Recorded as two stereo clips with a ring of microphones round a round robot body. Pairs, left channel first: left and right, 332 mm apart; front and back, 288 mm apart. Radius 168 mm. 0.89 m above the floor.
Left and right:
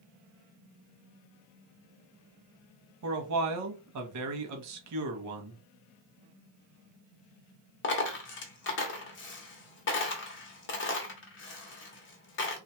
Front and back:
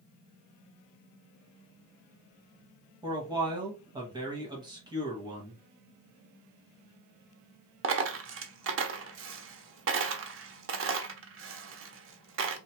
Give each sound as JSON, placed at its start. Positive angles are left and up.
{"t": 3.0, "sound": "a man speaking", "azimuth_deg": -105, "distance_m": 1.1}
{"t": 7.8, "sound": "a dropped coin", "azimuth_deg": 140, "distance_m": 0.8}